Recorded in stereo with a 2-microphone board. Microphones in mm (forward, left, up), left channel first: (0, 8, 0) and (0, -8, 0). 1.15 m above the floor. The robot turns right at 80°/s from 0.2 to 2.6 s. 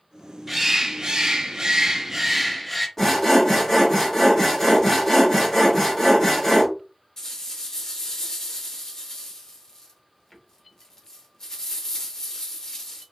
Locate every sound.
0.5 s a bird: 160° right, 0.6 m; by 2.9 s 10° left, 0.6 m
3.0 s sawing: 15° left (ahead or behind), 1.6 m
7.2 s a rattle: 35° left (ahead or behind), 1.1 m